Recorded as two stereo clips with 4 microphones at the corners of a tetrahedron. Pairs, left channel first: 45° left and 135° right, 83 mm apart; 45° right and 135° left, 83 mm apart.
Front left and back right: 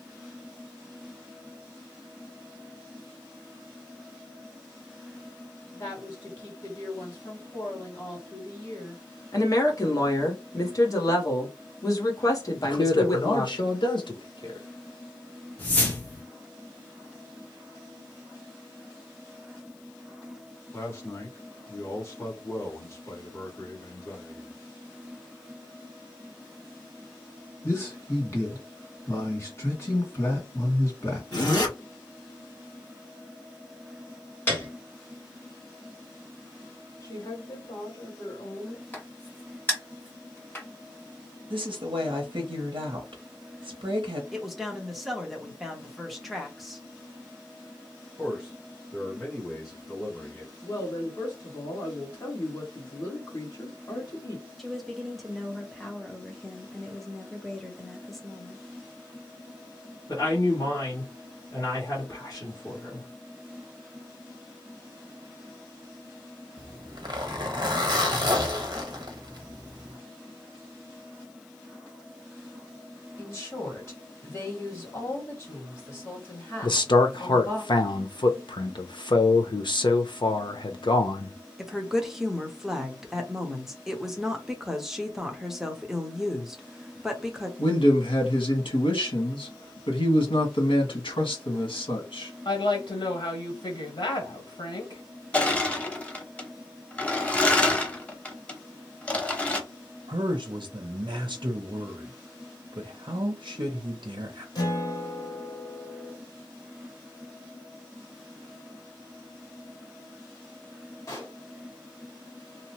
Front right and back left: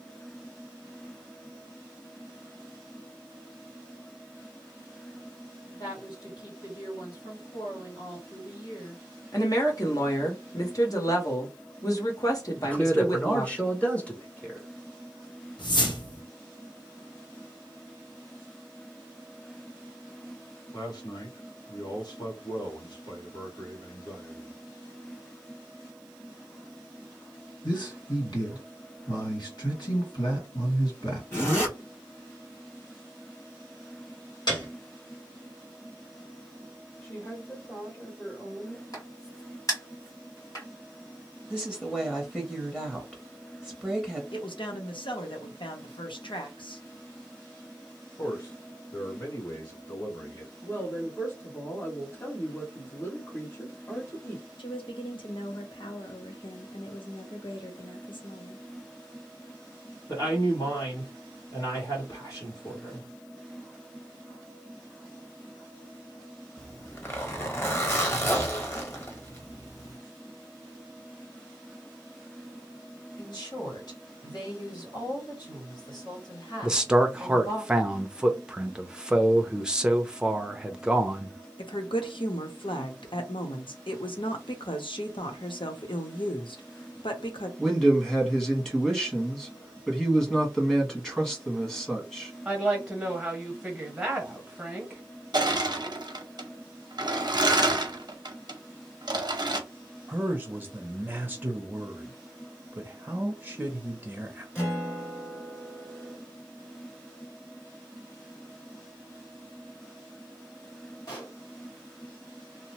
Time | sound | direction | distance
5.7 | a woman speaking | 10° right | 1.8 m
9.3 | a woman speaking | straight ahead | 1.0 m
12.6 | a man speaking | 30° left | 1.1 m
15.6 | a whoosh | 25° right | 0.9 m
20.7 | a man speaking | 15° right | 1.3 m
27.6 | a man speaking | 15° right | 2.0 m
31.3 | a zipper | 10° left | 1.8 m
34.5 | a piano | 25° right | 1.0 m
37.0 | a woman speaking | 20° left | 1.6 m
38.9 | a crack | 15° right | 1.7 m
41.5 | a woman speaking | 125° right | 0.7 m
44.3 | a man speaking | 45° right | 0.7 m
48.2 | a man speaking | 20° right | 1.4 m
50.6 | a woman speaking | straight ahead | 1.4 m
54.6 | a woman speaking | 40° right | 1.0 m
60.1 | a woman speaking | 5° right | 1.4 m
66.6 | a zipper | 105° right | 1.0 m
73.2 | a woman speaking | 15° right | 1.8 m
76.6 | a man speaking | 55° left | 0.6 m
81.6 | a woman speaking | 50° right | 0.8 m
87.6 | a man speaking | 40° left | 1.4 m
92.5 | a woman speaking | 55° left | 0.9 m
95.3 | crushing | 120° left | 0.7 m
100.1 | a man speaking | 155° right | 0.5 m
104.5 | a guitar | 10° left | 1.9 m
111.1 | a pop | 10° right | 1.6 m